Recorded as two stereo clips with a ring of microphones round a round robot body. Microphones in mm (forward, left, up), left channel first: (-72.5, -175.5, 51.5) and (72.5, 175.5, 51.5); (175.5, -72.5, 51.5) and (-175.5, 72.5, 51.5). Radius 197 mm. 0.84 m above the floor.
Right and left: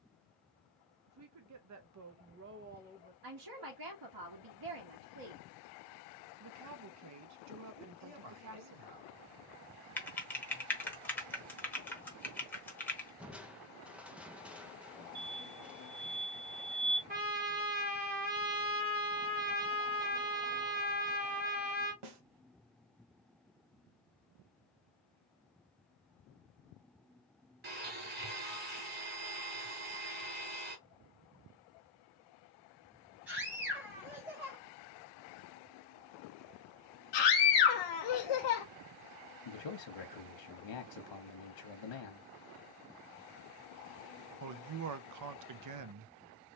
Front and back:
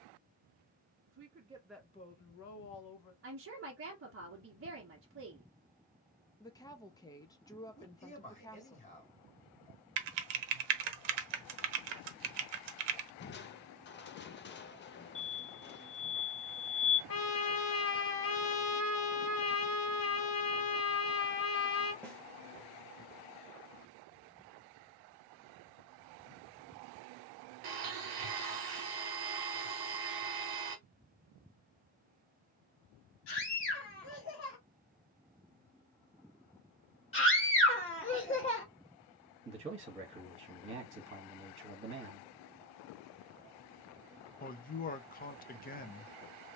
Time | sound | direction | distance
1.1 | a woman speaking | 110° left | 0.7 m
3.2 | a woman speaking | 95° left | 1.3 m
6.4 | a woman speaking | 55° left | 0.6 m
7.8 | a man speaking | 50° left | 2.5 m
10.0 | typing on a keyboard | 165° left | 0.8 m
13.2 | crushing | 15° right | 0.6 m
15.2 | an explosion | 20° left | 1.9 m
17.1 | a trumpet | 5° left | 1.1 m
22.0 | a snare drum | 65° left | 0.8 m
27.6 | a blender | 135° left | 1.4 m
33.3 | a scream | 20° right | 1.3 m
37.1 | a scream | 95° right | 0.7 m
39.5 | a man speaking | 130° right | 1.0 m
44.4 | a man speaking | 40° left | 0.6 m